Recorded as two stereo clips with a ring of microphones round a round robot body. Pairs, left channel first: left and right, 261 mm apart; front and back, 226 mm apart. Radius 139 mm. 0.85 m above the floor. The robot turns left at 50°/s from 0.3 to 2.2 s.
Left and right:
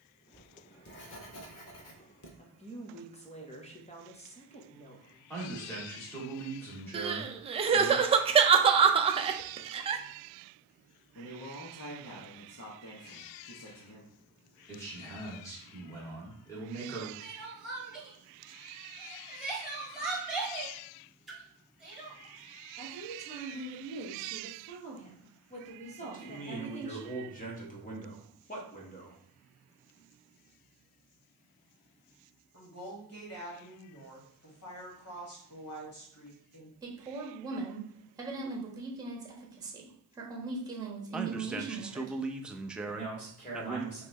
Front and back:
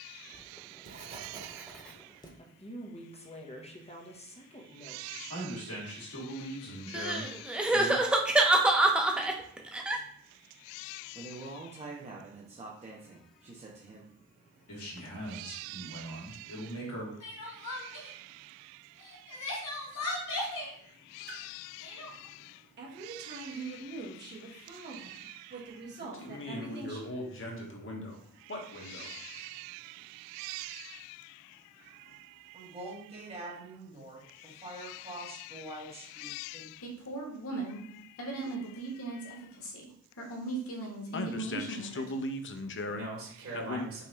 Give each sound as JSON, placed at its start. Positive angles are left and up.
{"t": 0.3, "sound": "writing", "azimuth_deg": 160, "distance_m": 0.7}
{"t": 2.4, "sound": "a woman speaking", "azimuth_deg": 40, "distance_m": 1.1}
{"t": 5.3, "sound": "a man speaking", "azimuth_deg": 10, "distance_m": 1.9}
{"t": 6.9, "sound": "crying", "azimuth_deg": -100, "distance_m": 0.6}
{"t": 11.2, "sound": "a man speaking", "azimuth_deg": 120, "distance_m": 1.0}
{"t": 14.7, "sound": "a man speaking", "azimuth_deg": 10, "distance_m": 1.9}
{"t": 17.2, "sound": "crying", "azimuth_deg": -5, "distance_m": 2.0}
{"t": 21.3, "sound": "a splash", "azimuth_deg": 180, "distance_m": 1.3}
{"t": 22.8, "sound": "a woman speaking", "azimuth_deg": 150, "distance_m": 1.5}
{"t": 26.0, "sound": "a man speaking", "azimuth_deg": 30, "distance_m": 1.3}
{"t": 32.5, "sound": "a woman speaking", "azimuth_deg": 115, "distance_m": 2.0}
{"t": 36.8, "sound": "a woman speaking", "azimuth_deg": -15, "distance_m": 1.4}
{"t": 41.1, "sound": "a man speaking", "azimuth_deg": -5, "distance_m": 0.5}
{"t": 42.9, "sound": "a man speaking", "azimuth_deg": 155, "distance_m": 3.0}